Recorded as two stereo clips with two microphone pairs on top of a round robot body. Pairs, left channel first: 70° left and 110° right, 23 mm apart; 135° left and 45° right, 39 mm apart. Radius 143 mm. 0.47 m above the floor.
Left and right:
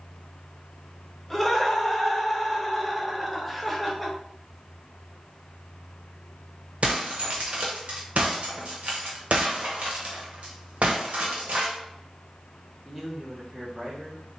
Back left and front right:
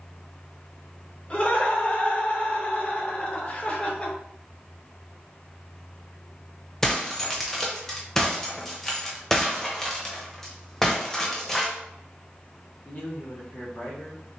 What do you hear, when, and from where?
1.3 s laughter: 145° left, 1.6 m
6.8 s breaking glass: 140° right, 0.8 m
12.8 s a man speaking: 170° left, 2 m